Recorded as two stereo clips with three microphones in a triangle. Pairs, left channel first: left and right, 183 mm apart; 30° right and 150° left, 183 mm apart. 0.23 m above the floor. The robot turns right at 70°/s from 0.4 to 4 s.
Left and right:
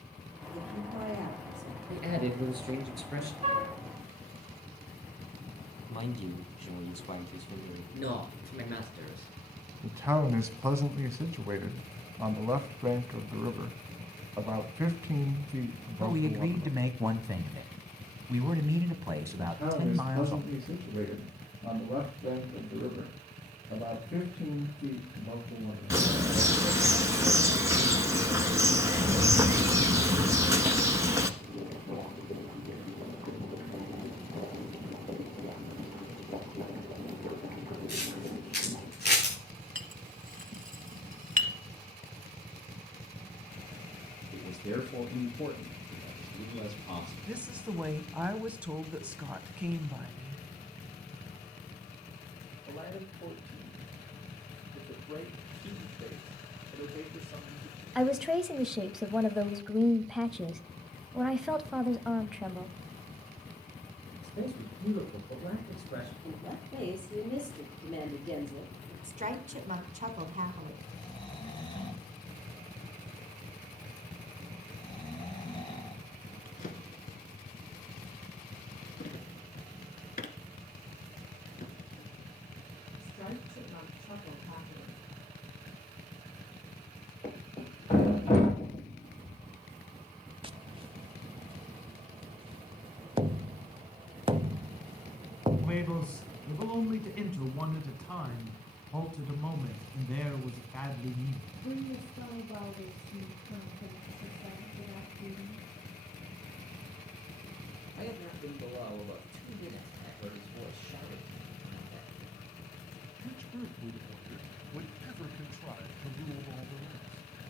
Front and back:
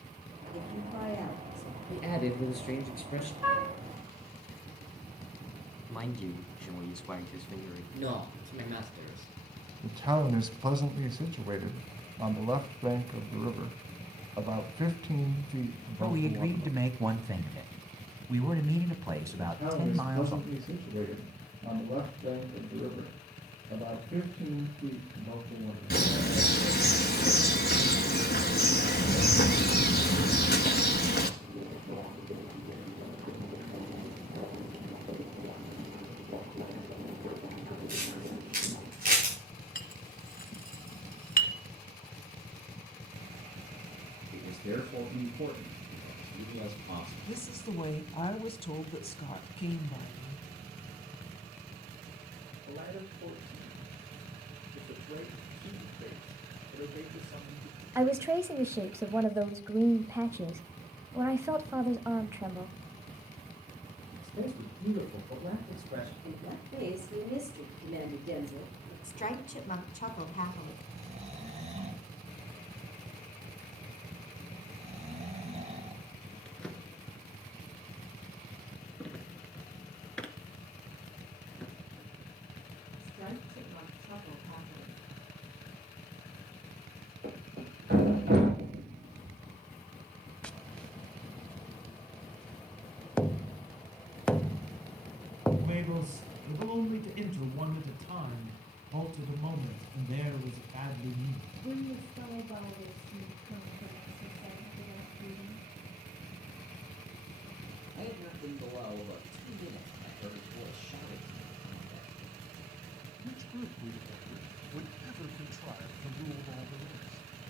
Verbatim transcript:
He added with a strange expression. Mind you, Jean-Louis wagged his finger. No, it's my master's. The town is pleasantly situated on the left bank of the river, about fifteen feet above. But we agreed to make one thing of it. We were to meet in a place about ten miles. The town is pleasantly situated on the left bank of the river, about fifteen feet above the water. Therefore important as little as possible. This is the way I was told that Scott came by me. A lad of fourteen, with a bright, keen face, and obeyed the summons. I was tracing the shapes of one of those green patches when I felt Father's arm tremble. His face was beautiful, but lacked expression. In that face, you missed it, demanded Denzil. Striped Chipmunk chuckled happily. Able only to enter one at a time, halted a moment, and there was badly needed. When you fellow barbers you come to exercise without breathing? I had not been below about two minutes when I heard his voice shouting from my head. Which group, we wondered, would ever contrive to rule all the rest?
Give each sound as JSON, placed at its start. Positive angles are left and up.
{"t": 0.5, "sound": "a woman speaking", "azimuth_deg": -150, "distance_m": 8.0}
{"t": 1.9, "sound": "a man speaking", "azimuth_deg": -75, "distance_m": 5.0}
{"t": 3.4, "sound": "a flute", "azimuth_deg": -140, "distance_m": 2.5}
{"t": 5.9, "sound": "a man speaking", "azimuth_deg": 50, "distance_m": 1.8}
{"t": 7.9, "sound": "a man speaking", "azimuth_deg": 110, "distance_m": 3.5}
{"t": 9.8, "sound": "a man speaking", "azimuth_deg": -155, "distance_m": 1.6}
{"t": 16.0, "sound": "a man speaking", "azimuth_deg": -150, "distance_m": 1.9}
{"t": 19.4, "sound": "a man speaking", "azimuth_deg": 110, "distance_m": 6.5}
{"t": 25.9, "sound": "a bird", "azimuth_deg": -15, "distance_m": 1.3}
{"t": 31.4, "sound": "boiling", "azimuth_deg": 115, "distance_m": 5.0}
{"t": 37.9, "sound": "a camera shutter", "azimuth_deg": 110, "distance_m": 7.0}
{"t": 39.8, "sound": "a clink", "azimuth_deg": -55, "distance_m": 1.1}
{"t": 44.3, "sound": "a man speaking", "azimuth_deg": 140, "distance_m": 4.5}
{"t": 47.3, "sound": "a woman speaking", "azimuth_deg": -15, "distance_m": 1.2}
{"t": 52.7, "sound": "a man speaking", "azimuth_deg": 145, "distance_m": 5.5}
{"t": 58.0, "sound": "a woman speaking", "azimuth_deg": -170, "distance_m": 1.0}
{"t": 64.2, "sound": "a man speaking", "azimuth_deg": 110, "distance_m": 8.5}
{"t": 66.2, "sound": "a woman speaking", "azimuth_deg": 155, "distance_m": 4.5}
{"t": 69.0, "sound": "a woman speaking", "azimuth_deg": -60, "distance_m": 1.8}
{"t": 70.9, "sound": "snoring", "azimuth_deg": 135, "distance_m": 1.8}
{"t": 76.5, "sound": "a drawer", "azimuth_deg": 55, "distance_m": 1.5}
{"t": 83.0, "sound": "a woman speaking", "azimuth_deg": 120, "distance_m": 6.0}
{"t": 87.2, "sound": "a thud", "azimuth_deg": 140, "distance_m": 4.5}
{"t": 90.4, "sound": "tapping", "azimuth_deg": -110, "distance_m": 0.5}
{"t": 95.6, "sound": "a man speaking", "azimuth_deg": 170, "distance_m": 2.5}
{"t": 101.6, "sound": "a woman speaking", "azimuth_deg": 85, "distance_m": 7.0}
{"t": 107.9, "sound": "a man speaking", "azimuth_deg": 105, "distance_m": 5.5}
{"t": 113.2, "sound": "a man speaking", "azimuth_deg": 140, "distance_m": 1.2}